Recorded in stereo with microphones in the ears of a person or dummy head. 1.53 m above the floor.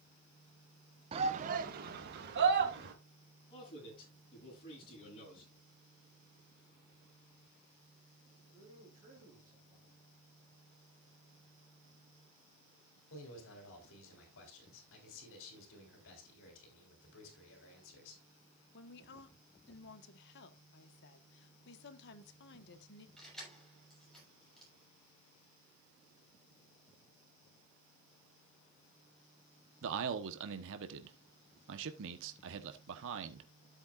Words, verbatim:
Off with it. You will freeze to your nose. Polina was not at all pleased with my questions. I could see that she was doing her best to irritate me with the brusquerie of her answers. When we are in want of help, I said, we sometimes find it in... The isle was uninhabited. My shipmates I had left behind.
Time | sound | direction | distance
1.1 | a shout | 30° right (ahead or behind) | 1.1 m
3.5 | a man speaking | 30° left (ahead or behind) | 9.5 m
8.5 | a man speaking | 15° right (ahead or behind) | 4 m
13.1 | a man speaking | 70° left (ahead or behind) | 4 m
18.7 | a woman speaking | 65° left (ahead or behind) | 1.4 m
23.2 | keys jangling | centre (ahead or behind) | 6.5 m
29.8 | a man speaking | 70° right (ahead or behind) | 1.1 m